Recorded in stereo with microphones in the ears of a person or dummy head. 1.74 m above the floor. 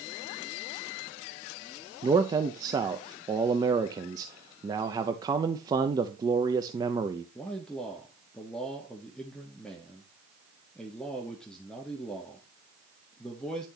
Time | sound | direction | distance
2.0 | a man speaking | 20° right (ahead or behind) | 0.5 m
7.3 | a man speaking | 5° left (ahead or behind) | 1.0 m